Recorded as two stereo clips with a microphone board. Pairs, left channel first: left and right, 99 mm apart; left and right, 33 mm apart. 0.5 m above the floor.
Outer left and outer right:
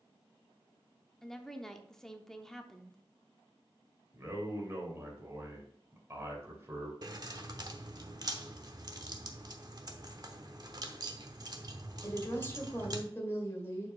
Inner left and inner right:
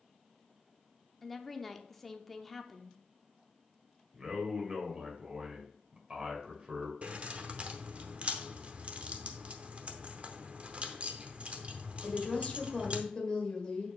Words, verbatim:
And every night the same thing happened. No, no, my boy. I prefer... It addressed her father familiarly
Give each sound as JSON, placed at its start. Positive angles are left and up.
{"t": 1.2, "sound": "a woman speaking", "side_deg": 5, "distance_m": 0.7}
{"t": 4.1, "sound": "a man speaking", "side_deg": -30, "distance_m": 2.5}
{"t": 7.0, "sound": "keys jangling", "side_deg": -45, "distance_m": 0.8}
{"t": 12.0, "sound": "a woman speaking", "side_deg": 25, "distance_m": 1.8}